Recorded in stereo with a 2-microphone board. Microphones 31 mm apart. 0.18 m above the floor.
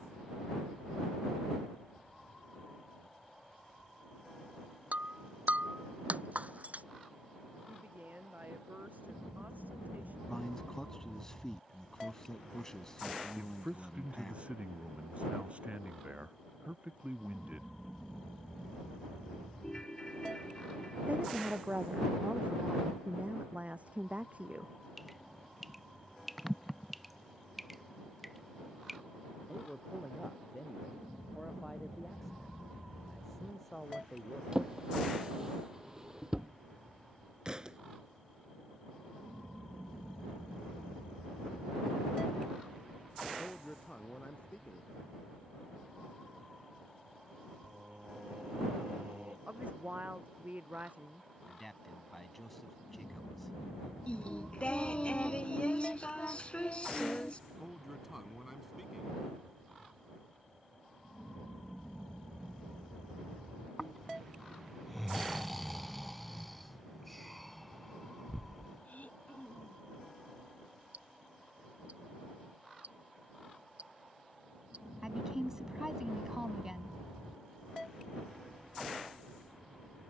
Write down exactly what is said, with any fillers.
Heinz clutched at his feet and the close-set bushes seemed unwilling to let him pass. He frisked into the sitting room and was now standing there, perfectly winded. Say that you had a brother who now at last came back to you. They were pulling up at any rate, horrified at the accident. I soon saw what they were. Your tongue when I'm speaking with you. Of this wild, weird writing. Adapted by Joseph Jacobs. Hold your tongue when I'm speaking. I became surprisingly calm again.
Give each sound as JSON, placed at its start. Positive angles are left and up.
{"t": 4.9, "sound": "breaking glass", "side_deg": -65}
{"t": 7.7, "sound": "a woman speaking", "side_deg": -80}
{"t": 10.3, "sound": "a man speaking", "side_deg": 20}
{"t": 13.3, "sound": "a man speaking", "side_deg": -45}
{"t": 19.6, "sound": "a ringtone", "side_deg": 30}
{"t": 21.1, "sound": "a woman speaking", "side_deg": -55}
{"t": 25.0, "sound": "dripping", "side_deg": 0}
{"t": 29.5, "sound": "a man speaking", "side_deg": 5}
{"t": 34.5, "sound": "a drawer", "side_deg": -25}
{"t": 37.5, "sound": "a thud", "side_deg": -30}
{"t": 43.4, "sound": "a man speaking", "side_deg": 45}
{"t": 47.6, "sound": "singing", "side_deg": -60}
{"t": 49.5, "sound": "a woman speaking", "side_deg": -60}
{"t": 51.5, "sound": "a man speaking", "side_deg": 10}
{"t": 54.1, "sound": "singing", "side_deg": 45}
{"t": 57.6, "sound": "a man speaking", "side_deg": -10}
{"t": 63.8, "sound": "snoring", "side_deg": 5}
{"t": 68.8, "sound": "throat clearing", "side_deg": 75}
{"t": 70.9, "sound": "ticking", "side_deg": -60}
{"t": 75.0, "sound": "a woman speaking", "side_deg": -20}